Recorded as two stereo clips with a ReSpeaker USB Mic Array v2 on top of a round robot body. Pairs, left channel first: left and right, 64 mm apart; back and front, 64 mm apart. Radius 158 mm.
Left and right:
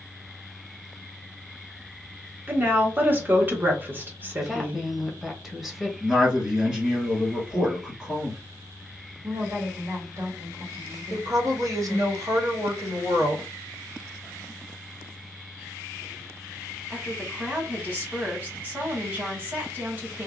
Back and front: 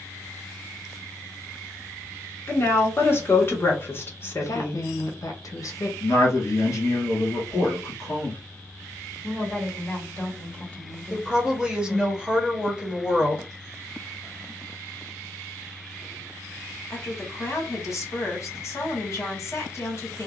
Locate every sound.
2.5 s a woman speaking: 140° right, 1.3 m
4.4 s a woman speaking: 175° right, 1.1 m
6.0 s a man speaking: 175° right, 1.8 m
9.2 s a woman speaking: 115° right, 1.9 m
11.1 s a woman speaking: 75° right, 1.3 m
16.9 s a woman speaking: 150° right, 1.8 m